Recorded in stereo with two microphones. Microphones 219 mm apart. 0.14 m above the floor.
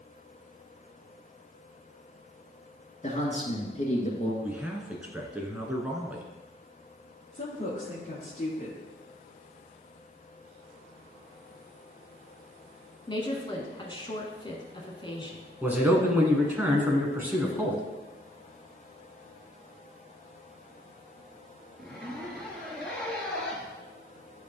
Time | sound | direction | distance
3.0 | a man speaking | 35° left (ahead or behind) | 1.7 m
4.4 | a man speaking | 5° right (ahead or behind) | 1.3 m
7.3 | a woman speaking | 30° left (ahead or behind) | 1.9 m
13.1 | a woman speaking | 20° left (ahead or behind) | 1.1 m
15.6 | a man speaking | 10° right (ahead or behind) | 1.2 m
21.8 | a zipper | 5° left (ahead or behind) | 1.3 m